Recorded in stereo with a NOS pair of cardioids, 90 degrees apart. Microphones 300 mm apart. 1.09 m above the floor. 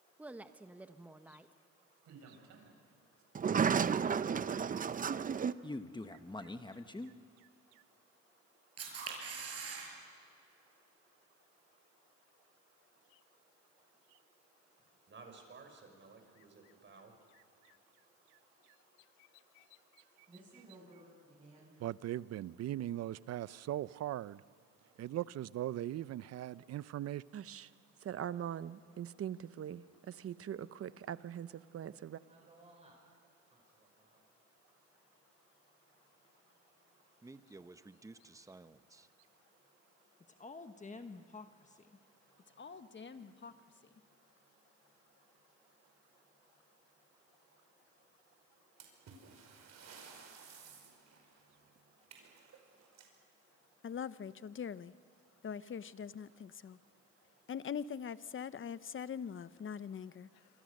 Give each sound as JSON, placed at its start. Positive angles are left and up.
{"t": 0.2, "sound": "a woman speaking", "azimuth_deg": -5, "distance_m": 1.1}
{"t": 2.0, "sound": "a man speaking", "azimuth_deg": -65, "distance_m": 8.0}
{"t": 3.4, "sound": "a sliding door", "azimuth_deg": -30, "distance_m": 0.6}
{"t": 5.6, "sound": "a man speaking", "azimuth_deg": 15, "distance_m": 1.1}
{"t": 8.8, "sound": "a camera shutter", "azimuth_deg": -55, "distance_m": 6.5}
{"t": 15.1, "sound": "a man speaking", "azimuth_deg": -40, "distance_m": 6.0}
{"t": 20.3, "sound": "a woman speaking", "azimuth_deg": -15, "distance_m": 7.5}
{"t": 21.8, "sound": "a man speaking", "azimuth_deg": -60, "distance_m": 0.6}
{"t": 27.3, "sound": "a woman speaking", "azimuth_deg": -50, "distance_m": 0.9}
{"t": 32.3, "sound": "a man speaking", "azimuth_deg": -20, "distance_m": 5.0}
{"t": 37.2, "sound": "a man speaking", "azimuth_deg": -10, "distance_m": 1.1}
{"t": 40.2, "sound": "a woman speaking", "azimuth_deg": 25, "distance_m": 1.3}
{"t": 42.4, "sound": "a woman speaking", "azimuth_deg": 40, "distance_m": 1.4}
{"t": 48.8, "sound": "a splash", "azimuth_deg": -60, "distance_m": 5.0}
{"t": 53.8, "sound": "a woman speaking", "azimuth_deg": 45, "distance_m": 0.8}